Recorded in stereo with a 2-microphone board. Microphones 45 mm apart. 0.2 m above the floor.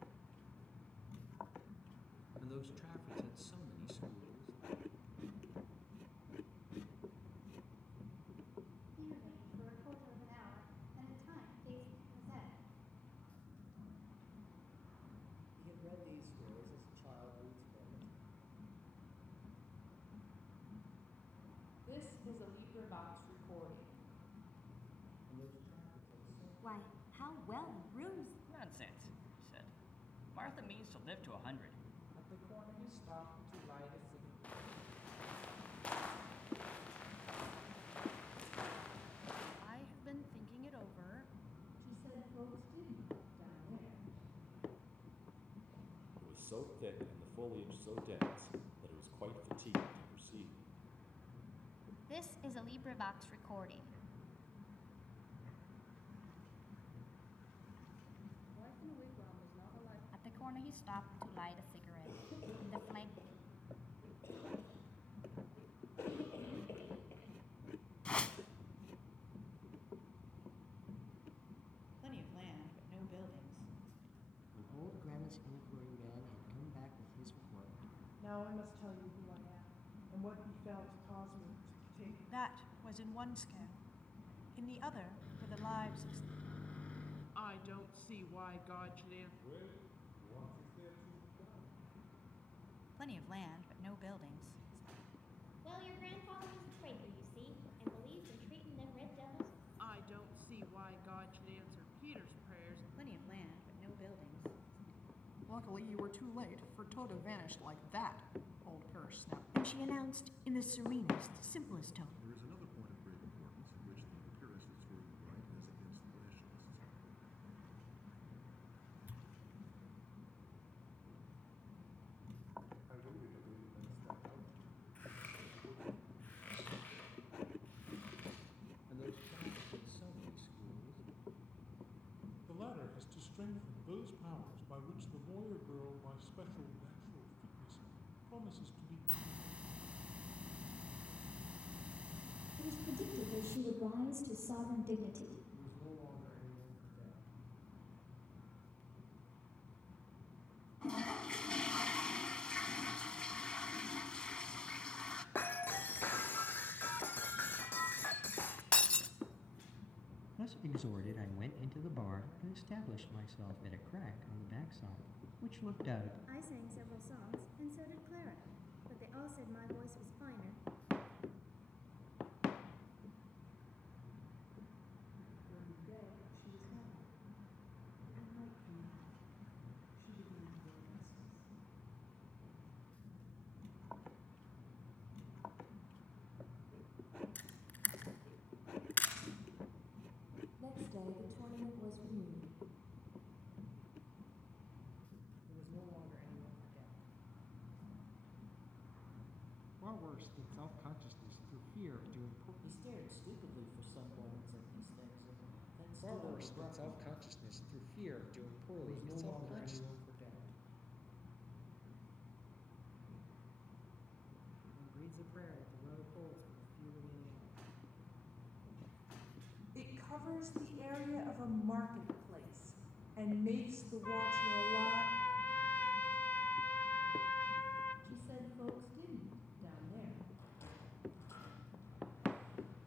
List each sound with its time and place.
2.4 s a man speaking: 5° right (ahead or behind), 2.5 m
9.0 s a woman speaking: 75° right (ahead or behind), 9.5 m
15.6 s a man speaking: 65° right (ahead or behind), 5.5 m
21.9 s a woman speaking: 70° left (ahead or behind), 7 m
25.3 s a man speaking: 65° left (ahead or behind), 5 m
26.6 s a woman speaking: 45° left (ahead or behind), 2.5 m
28.5 s a man speaking: 25° left (ahead or behind), 1.5 m
32.1 s a woman speaking: 25° right (ahead or behind), 7 m
34.4 s footsteps: 30° left (ahead or behind), 7.5 m; by 39.5 s 20° left (ahead or behind), 10.5 m
39.6 s a woman speaking: 5° right (ahead or behind), 1.0 m
41.8 s a woman speaking: 75° right (ahead or behind), 8 m
46.2 s a man speaking: 50° right (ahead or behind), 4 m
52.1 s a woman speaking: 15° left (ahead or behind), 1.1 m
58.5 s a woman speaking: 65° left (ahead or behind), 4.5 m
60.1 s a woman speaking: 30° left (ahead or behind), 1.5 m
62.0 s a cough: 65° left (ahead or behind), 5.5 m
68.0 s a whoosh: 25° left (ahead or behind), 0.9 m
72.0 s a woman speaking: 15° right (ahead or behind), 5 m
74.5 s a man speaking: 20° left (ahead or behind), 2 m
78.2 s a woman speaking: centre (ahead or behind), 4.5 m
82.3 s a woman speaking: 25° left (ahead or behind), 1.4 m
85.2 s a microwave: 30° left (ahead or behind), 2.5 m
87.3 s a woman speaking: 30° left (ahead or behind), 1.9 m
89.4 s a man speaking: 50° left (ahead or behind), 5.5 m
93.0 s a woman speaking: centre (ahead or behind), 1.1 m
95.6 s a woman speaking: 15° left (ahead or behind), 6.5 m
99.8 s a woman speaking: 35° right (ahead or behind), 1.7 m
102.9 s a woman speaking: 30° left (ahead or behind), 3.5 m
105.5 s a woman speaking: 40° left (ahead or behind), 1.6 m
109.5 s a woman speaking: 30° left (ahead or behind), 1.4 m
112.2 s a man speaking: 50° right (ahead or behind), 2.5 m
119.1 s a pop: 40° right (ahead or behind), 2.5 m
122.9 s a man speaking: 75° right (ahead or behind), 8.5 m
125.0 s scissors: 30° left (ahead or behind), 9 m
128.9 s a man speaking: 30° left (ahead or behind), 4 m
132.5 s a man speaking: 5° right (ahead or behind), 5 m
139.1 s a hiss: 30° right (ahead or behind), 1.4 m
142.6 s a woman speaking: 70° right (ahead or behind), 7 m
145.5 s a man speaking: 65° left (ahead or behind), 9.5 m
150.8 s a toilet flushing: 20° left (ahead or behind), 1.2 m
155.3 s breaking glass: 45° left (ahead or behind), 1.2 m
158.7 s breaking glass: 25° left (ahead or behind), 0.7 m
160.4 s a man speaking: 10° left (ahead or behind), 1.3 m
166.3 s a woman speaking: 65° right (ahead or behind), 3 m
175.5 s a woman speaking: 70° left (ahead or behind), 4 m
187.3 s a camera shutter: 40° left (ahead or behind), 2.5 m
190.6 s a woman speaking: 80° right, 9.5 m
195.5 s a man speaking: 60° right (ahead or behind), 4.5 m
199.8 s a man speaking: 40° right (ahead or behind), 1.3 m
202.6 s a man speaking: 60° right (ahead or behind), 6.5 m
206.0 s a man speaking: 5° right (ahead or behind), 3.5 m
208.8 s a man speaking: 50° left (ahead or behind), 5.5 m
214.8 s a man speaking: 55° left (ahead or behind), 2.5 m
219.8 s a woman speaking: 70° right (ahead or behind), 8.5 m
224.0 s a trumpet: 45° left (ahead or behind), 1.2 m
228.0 s a woman speaking: 65° right (ahead or behind), 8.5 m
230.4 s a sliding door: 70° left (ahead or behind), 9 m